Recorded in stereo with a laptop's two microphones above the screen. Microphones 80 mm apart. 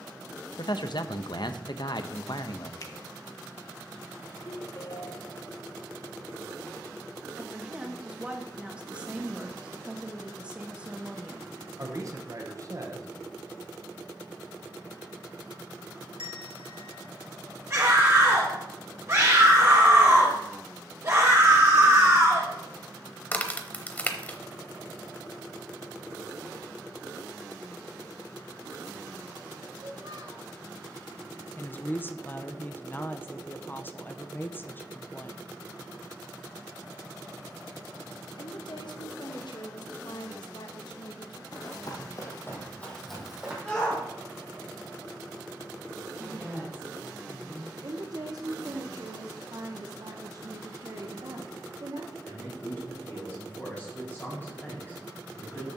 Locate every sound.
0.6 s a man speaking: 65° left (ahead or behind), 0.7 m
2.8 s a finger snap: 50° left (ahead or behind), 1.1 m
4.5 s a ringtone: 55° left (ahead or behind), 0.6 m
7.4 s a woman speaking: 15° right (ahead or behind), 1.8 m
11.8 s a man speaking: 45° right (ahead or behind), 0.9 m
16.2 s a bell: 85° right, 1.6 m
17.7 s a scream: 40° right (ahead or behind), 1.3 m
23.3 s a crack: 20° left (ahead or behind), 0.9 m
29.7 s a child speaking: 85° right, 2.5 m
31.6 s a woman speaking: 25° left (ahead or behind), 0.6 m
38.4 s a woman speaking: 70° left (ahead or behind), 1.1 m
41.5 s running footsteps: 60° left (ahead or behind), 2.5 m; by 43.5 s 15° right (ahead or behind), 2.5 m
43.6 s a shout: 15° left (ahead or behind), 1.5 m
46.2 s a woman speaking: 30° right (ahead or behind), 3.5 m
47.8 s a woman speaking: 50° right (ahead or behind), 0.8 m
52.2 s a man speaking: 25° left (ahead or behind), 4.5 m